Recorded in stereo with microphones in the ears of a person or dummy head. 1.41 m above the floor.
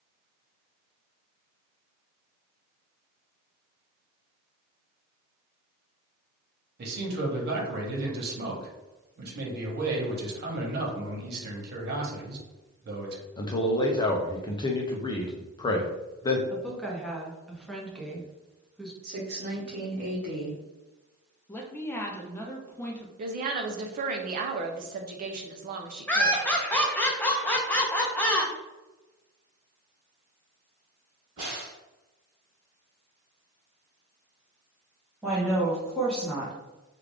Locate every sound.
6.8 s a man speaking: 60° right (ahead or behind), 1.1 m
13.4 s a man speaking: 20° left (ahead or behind), 0.5 m
16.5 s a woman speaking: centre (ahead or behind), 0.8 m
19.0 s a woman speaking: 40° right (ahead or behind), 1.1 m
21.5 s a woman speaking: 10° left (ahead or behind), 0.6 m
23.2 s a woman speaking: 45° right (ahead or behind), 0.5 m
26.1 s laughter: 5° left (ahead or behind), 0.7 m
31.4 s a crack: 25° right (ahead or behind), 1.3 m
35.2 s a woman speaking: centre (ahead or behind), 1.1 m